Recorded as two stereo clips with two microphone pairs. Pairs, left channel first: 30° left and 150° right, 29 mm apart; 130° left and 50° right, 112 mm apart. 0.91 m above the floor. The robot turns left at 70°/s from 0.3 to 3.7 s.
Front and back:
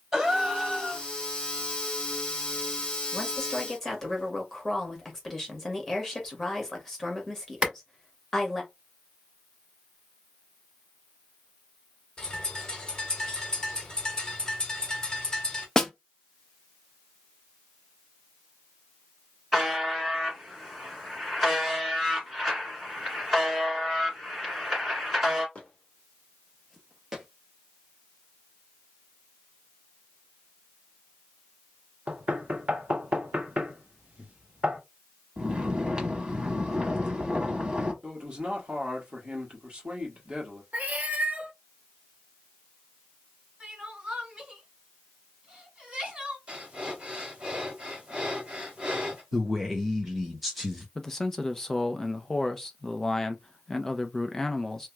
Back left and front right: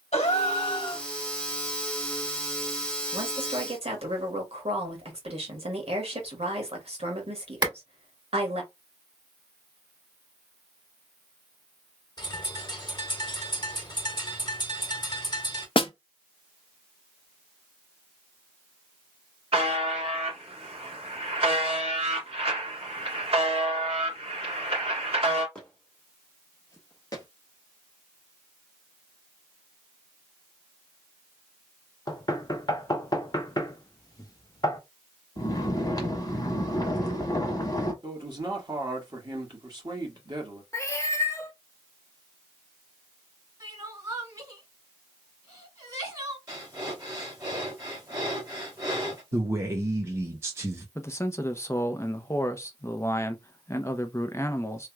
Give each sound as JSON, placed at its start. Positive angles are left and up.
{"t": 0.1, "sound": "a gasp", "azimuth_deg": 135, "distance_m": 1.8}
{"t": 3.1, "sound": "a woman speaking", "azimuth_deg": -10, "distance_m": 1.6}
{"t": 7.6, "sound": "a clap", "azimuth_deg": -100, "distance_m": 1.7}
{"t": 12.2, "sound": "a bird", "azimuth_deg": 85, "distance_m": 1.0}
{"t": 15.8, "sound": "a snare drum", "azimuth_deg": 90, "distance_m": 0.5}
{"t": 19.5, "sound": "a buzzer", "azimuth_deg": -65, "distance_m": 1.6}
{"t": 25.6, "sound": "footsteps", "azimuth_deg": 50, "distance_m": 1.4}
{"t": 32.1, "sound": "knocking", "azimuth_deg": 175, "distance_m": 0.7}
{"t": 35.4, "sound": "snoring", "azimuth_deg": 170, "distance_m": 1.0}
{"t": 38.0, "sound": "a man speaking", "azimuth_deg": -100, "distance_m": 1.3}
{"t": 40.7, "sound": "a cat meowing", "azimuth_deg": -165, "distance_m": 0.6}
{"t": 43.6, "sound": "crying", "azimuth_deg": -105, "distance_m": 2.0}
{"t": 46.5, "sound": "breathing", "azimuth_deg": -105, "distance_m": 1.6}
{"t": 49.3, "sound": "a man speaking", "azimuth_deg": -60, "distance_m": 0.7}
{"t": 51.0, "sound": "a man speaking", "azimuth_deg": 85, "distance_m": 0.6}